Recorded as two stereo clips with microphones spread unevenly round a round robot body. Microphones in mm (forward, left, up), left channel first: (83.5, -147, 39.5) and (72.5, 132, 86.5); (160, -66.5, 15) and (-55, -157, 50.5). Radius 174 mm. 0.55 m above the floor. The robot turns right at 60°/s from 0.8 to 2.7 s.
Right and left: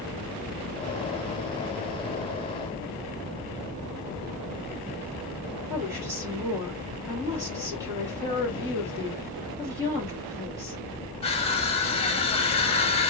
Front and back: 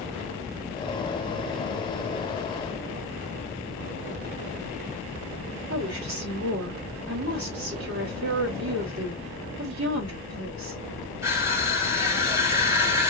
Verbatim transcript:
Probably should have seen more. I must secure a fairer view of the of yonder place.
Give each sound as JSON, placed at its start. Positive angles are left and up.
{"t": 5.7, "sound": "a woman speaking", "azimuth_deg": 180, "distance_m": 1.7}
{"t": 11.2, "sound": "crushing", "azimuth_deg": -75, "distance_m": 1.4}